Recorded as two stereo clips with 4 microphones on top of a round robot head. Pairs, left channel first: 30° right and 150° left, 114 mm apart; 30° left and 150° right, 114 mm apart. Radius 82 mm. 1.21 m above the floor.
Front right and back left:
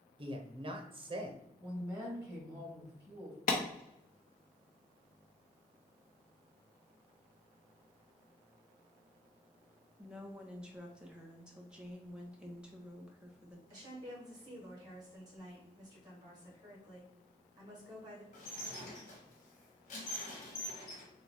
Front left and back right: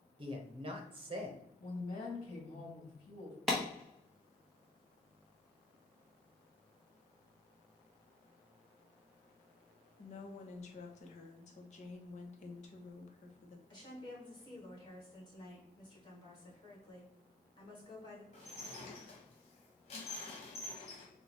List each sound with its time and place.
0.2 s a man speaking: straight behind, 0.8 m
1.6 s a woman speaking: 85° left, 2.0 m
3.5 s a clap: 60° right, 0.9 m
10.0 s a woman speaking: 65° left, 0.8 m
13.7 s a woman speaking: 90° left, 2 m
18.3 s dishes clattering: 10° right, 1.3 m